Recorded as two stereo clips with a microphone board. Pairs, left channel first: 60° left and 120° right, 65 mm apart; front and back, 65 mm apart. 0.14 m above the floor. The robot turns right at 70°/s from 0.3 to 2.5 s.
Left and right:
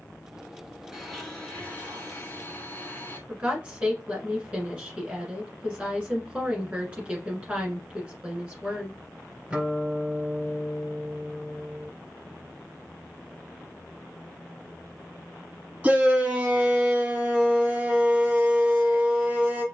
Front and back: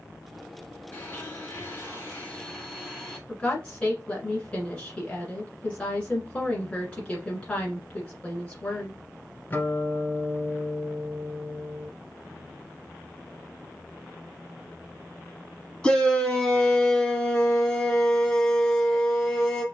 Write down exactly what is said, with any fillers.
"For God's sake, let me finish," he added, his eyes imploring her to give him time to explain his word.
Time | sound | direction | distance
0.9 | a blender | 45° right | 1.8 m
3.3 | a woman speaking | 60° right | 1.6 m
9.5 | a guitar | 50° right | 2.5 m
15.8 | a shout | 60° right | 2 m